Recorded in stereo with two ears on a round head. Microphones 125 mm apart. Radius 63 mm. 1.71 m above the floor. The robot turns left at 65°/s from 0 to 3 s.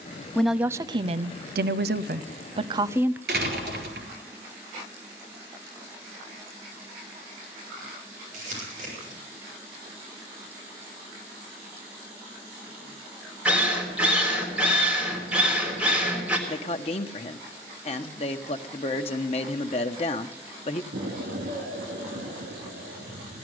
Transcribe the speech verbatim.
When Alyosha came in, dinner was over, but coffee and... They caught game for him, and they plucked the birds and made him a bed of down, but he...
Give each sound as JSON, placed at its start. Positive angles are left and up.
{"t": 0.3, "sound": "a woman speaking", "azimuth_deg": 5, "distance_m": 0.5}
{"t": 3.3, "sound": "a door slam", "side_deg": -85, "distance_m": 4.0}
{"t": 8.3, "sound": "crumpling", "side_deg": -60, "distance_m": 7.5}
{"t": 13.4, "sound": "a drill", "side_deg": -10, "distance_m": 3.5}
{"t": 16.5, "sound": "a man speaking", "side_deg": 45, "distance_m": 1.0}
{"t": 20.9, "sound": "an explosion", "side_deg": -70, "distance_m": 2.0}